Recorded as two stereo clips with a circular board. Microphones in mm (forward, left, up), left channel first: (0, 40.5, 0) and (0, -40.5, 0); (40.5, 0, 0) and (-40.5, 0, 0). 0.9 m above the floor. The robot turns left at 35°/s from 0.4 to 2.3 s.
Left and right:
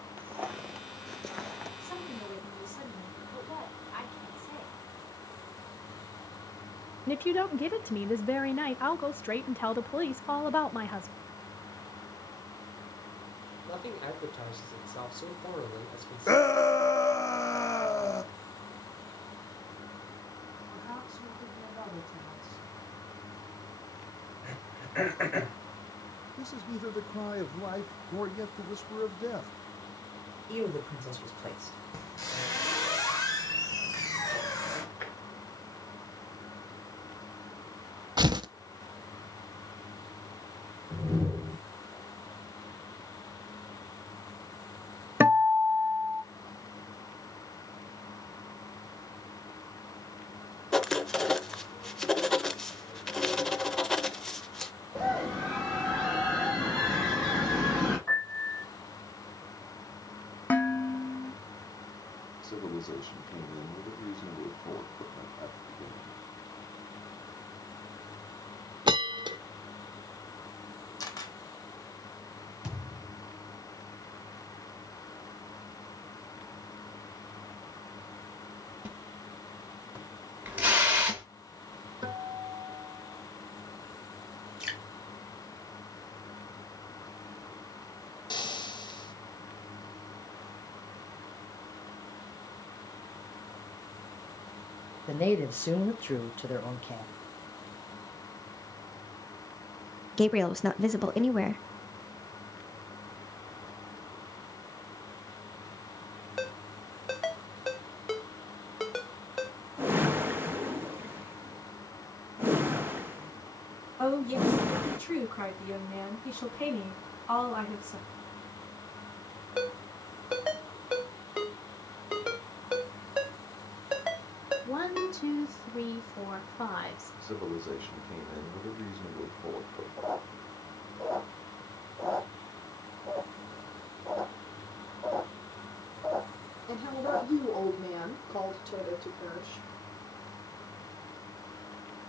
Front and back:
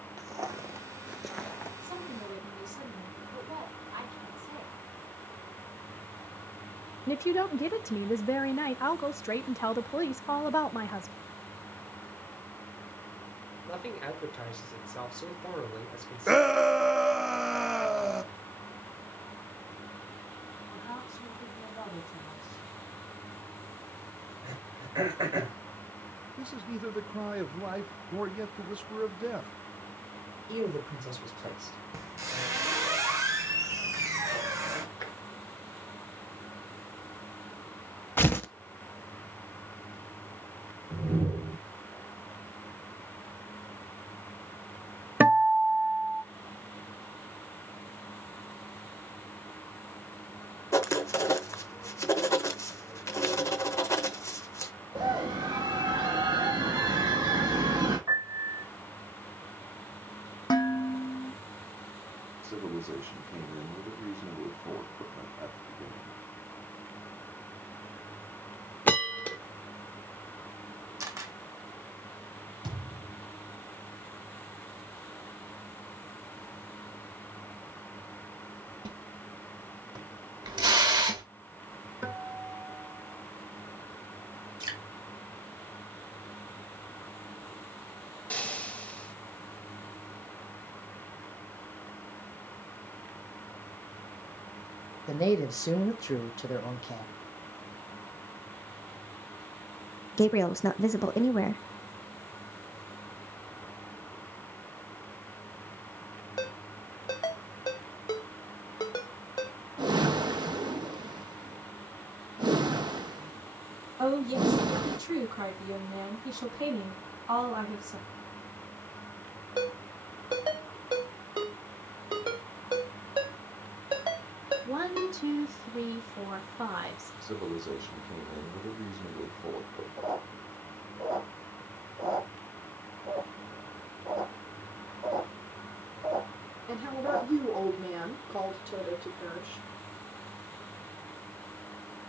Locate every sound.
0.2 s footsteps: 150° right, 1.4 m; by 1.7 s 5° left, 0.9 m
1.8 s a woman speaking: 175° left, 4 m; by 4.8 s 160° left, 4 m
7.1 s a woman speaking: 35° left, 0.5 m
13.7 s a man speaking: 80° left, 1.9 m
16.3 s a shout: 100° left, 0.6 m
20.7 s a woman speaking: 50° left, 2.5 m
24.4 s throat clearing: 160° left, 4.5 m
26.4 s a man speaking: 110° left, 0.7 m
30.5 s a man speaking: 150° left, 3 m
31.9 s a squeak: 135° left, 1.3 m
35.0 s tapping: 30° left, 1.4 m
38.2 s tearing paper: 60° right, 0.5 m
40.9 s a whoosh: straight behind, 3 m
45.2 s a guitar: 130° right, 0.7 m
50.7 s writing: 10° left, 0.7 m
55.0 s a scream: 175° left, 2 m
58.1 s a piano: 155° left, 4 m
60.5 s dishes clattering: 25° left, 0.7 m
62.4 s a man speaking: 125° left, 1.9 m
68.9 s a bell: 65° right, 0.8 m
71.0 s a camera shutter: 135° left, 1.6 m
72.6 s a thud: 170° right, 4 m
78.8 s a splash: 160° right, 1.9 m
82.0 s a guitar: 120° right, 0.9 m
84.6 s dripping: 170° right, 2.5 m
88.3 s frying: 70° left, 0.8 m
95.1 s a man speaking: 30° left, 1.3 m
100.2 s a woman speaking: 5° left, 0.6 m
106.4 s a ringtone: 5° left, 0.6 m
109.8 s a whoosh: 155° right, 0.7 m
114.0 s a woman speaking: 160° left, 5 m
119.6 s a ringtone: 170° right, 1.3 m
124.7 s a woman speaking: 140° left, 2 m
127.2 s a man speaking: 160° right, 1.7 m
130.0 s a squeak: 170° left, 4.5 m
136.7 s a woman speaking: 120° left, 2 m